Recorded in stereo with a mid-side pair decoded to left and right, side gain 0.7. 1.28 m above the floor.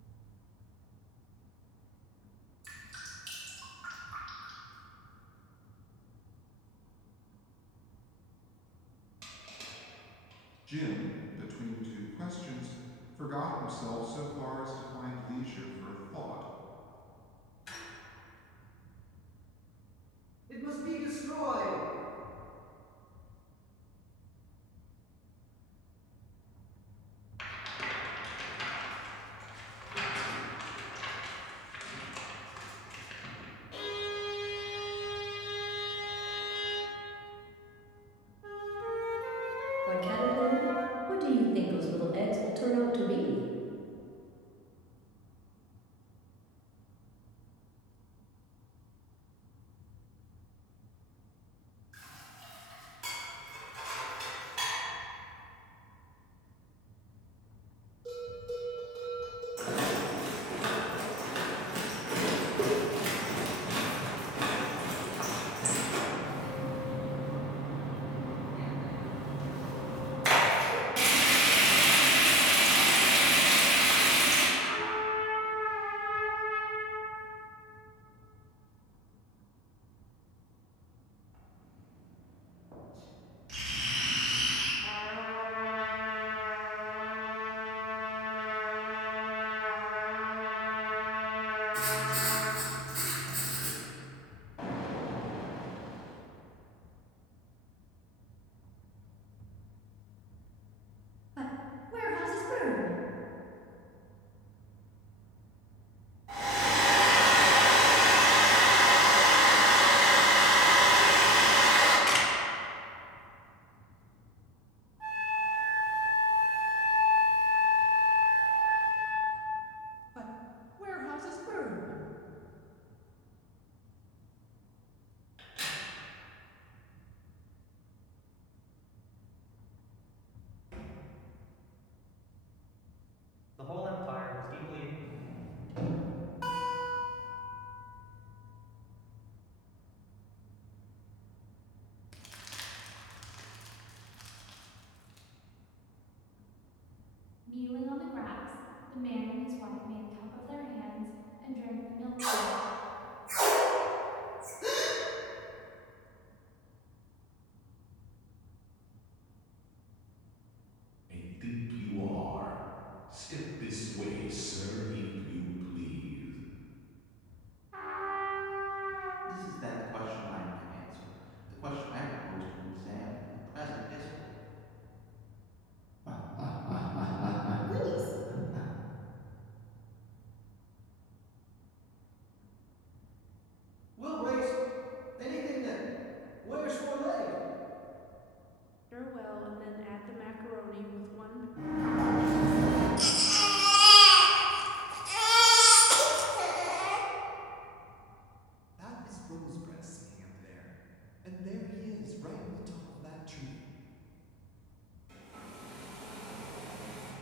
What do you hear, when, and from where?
2.6 s dripping: 50° right, 1.5 m
9.2 s crushing: 60° right, 1.0 m
10.7 s a man speaking: 5° left, 1.7 m
17.7 s a squeak: 30° left, 0.9 m
20.5 s a man speaking: 50° right, 1.2 m
27.4 s a rattle: 5° left, 1.0 m
33.7 s a violin: 50° left, 0.6 m
38.4 s a flute: 45° right, 0.7 m
39.9 s a woman speaking: 35° right, 1.0 m
51.9 s dishes clattering: 45° right, 1.7 m
58.0 s a bell: 50° right, 1.3 m
59.6 s a rattle: 55° right, 0.9 m
66.1 s a splash: 50° right, 1.9 m
71.0 s frying: 45° right, 1.1 m
74.6 s a trumpet: 40° right, 1.3 m
81.3 s writing: 50° right, 1.8 m
84.8 s a trumpet: 40° left, 0.8 m
91.7 s writing: 45° right, 1.7 m
94.6 s an explosion: 40° left, 0.8 m
101.4 s a woman speaking: 15° right, 1.1 m
106.3 s a hair dryer: 60° right, 2.0 m
112.1 s a camera shutter: 10° left, 0.6 m
115.0 s a flute: 35° right, 1.1 m
120.2 s a woman speaking: 20° right, 0.7 m
125.4 s a crack: 60° right, 2.0 m
130.7 s a thud: 70° right, 1.7 m
133.6 s a man speaking: 15° right, 1.2 m
135.0 s a sliding door: 45° right, 0.7 m
136.4 s a guitar: straight ahead, 1.1 m
142.1 s crumpling: straight ahead, 0.6 m
147.5 s a woman speaking: 20° right, 1.5 m
152.2 s tape being pulled: 45° right, 1.0 m
154.6 s a gasp: 15° left, 0.8 m
161.1 s a man speaking: 60° right, 1.9 m
167.7 s a trumpet: 35° right, 0.7 m
169.3 s a man speaking: 45° right, 1.7 m
176.1 s laughter: 20° right, 1.2 m
177.6 s a woman speaking: 25° right, 1.3 m
184.0 s a man speaking: 60° right, 2.0 m
188.9 s a woman speaking: 20° left, 0.6 m
191.6 s a sliding door: 55° right, 1.9 m
193.0 s a baby crying: 5° right, 0.6 m
198.8 s a man speaking: 15° right, 0.9 m
205.1 s a hair dryer: 65° right, 1.2 m